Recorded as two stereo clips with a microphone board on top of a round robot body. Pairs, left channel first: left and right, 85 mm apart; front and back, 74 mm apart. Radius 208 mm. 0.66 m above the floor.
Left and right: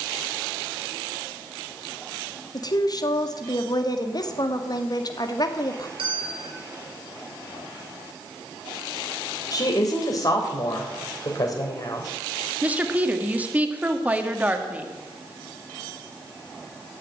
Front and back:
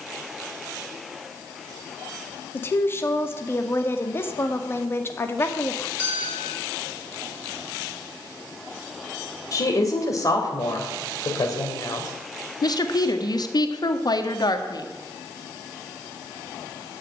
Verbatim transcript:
The two shoals to be avoided in this form of language are directly apart. She isn't a sophomore, the president announced. Mister Peter, do you speak for white or dark meat?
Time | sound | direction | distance
2.5 | a woman speaking | 55° left | 2 m
6.0 | a bell | 110° right | 5.5 m
9.5 | a woman speaking | 45° left | 3.5 m
12.6 | a woman speaking | 15° right | 2 m